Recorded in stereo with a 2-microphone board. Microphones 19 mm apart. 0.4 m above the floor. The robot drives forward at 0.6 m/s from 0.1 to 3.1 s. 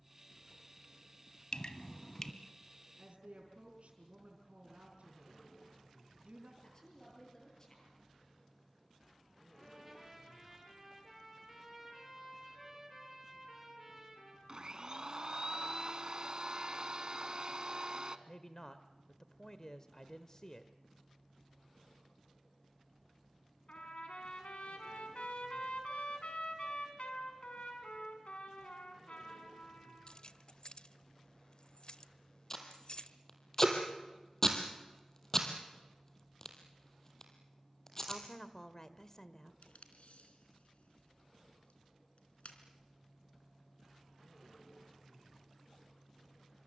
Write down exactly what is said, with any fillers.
As they approached, the woman called out to them, "Do not..." Such a lovely little chap. Maybe not, but the point is, I didn't see it. I'll turn off all right by sundown.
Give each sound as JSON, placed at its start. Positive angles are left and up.
{"t": 1.5, "sound": "dripping", "side_deg": 40, "distance_m": 1.2}
{"t": 3.0, "sound": "a woman speaking", "side_deg": -75, "distance_m": 4.0}
{"t": 6.6, "sound": "a woman speaking", "side_deg": 30, "distance_m": 9.5}
{"t": 9.5, "sound": "a trumpet", "side_deg": -10, "distance_m": 8.0}
{"t": 14.5, "sound": "a blender", "side_deg": -40, "distance_m": 1.2}
{"t": 18.3, "sound": "a man speaking", "side_deg": 30, "distance_m": 1.1}
{"t": 23.7, "sound": "a trumpet", "side_deg": 75, "distance_m": 4.0}
{"t": 30.1, "sound": "keys jangling", "side_deg": 50, "distance_m": 0.9}
{"t": 32.5, "sound": "tape being pulled", "side_deg": 25, "distance_m": 3.5}
{"t": 38.1, "sound": "a woman speaking", "side_deg": 25, "distance_m": 1.7}
{"t": 39.6, "sound": "tape being pulled", "side_deg": 80, "distance_m": 3.5}